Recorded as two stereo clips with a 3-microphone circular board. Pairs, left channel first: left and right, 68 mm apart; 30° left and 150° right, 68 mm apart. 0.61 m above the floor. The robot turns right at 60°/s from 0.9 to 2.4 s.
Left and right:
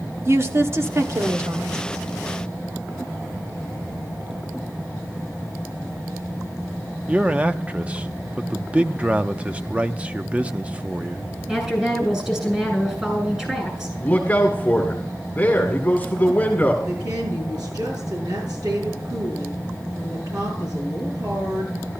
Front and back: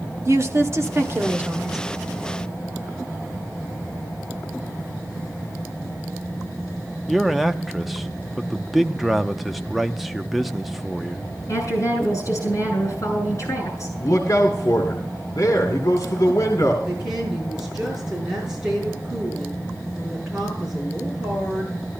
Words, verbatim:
Useless to speculate on it. You're an actress, but the big dramatist writes your business for you. After that, it was just a matter of following tracks. Look out for her. There, he goes for the window. The candy was just in that state of cooling, and the top is a little hard,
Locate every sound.
0.2 s a woman speaking: 120° right, 1.3 m; by 1.8 s 65° right, 1.3 m
7.1 s a man speaking: 65° right, 0.6 m
11.5 s a woman speaking: 10° right, 7 m
14.0 s a man speaking: 30° left, 2 m
16.8 s a woman speaking: 65° right, 8 m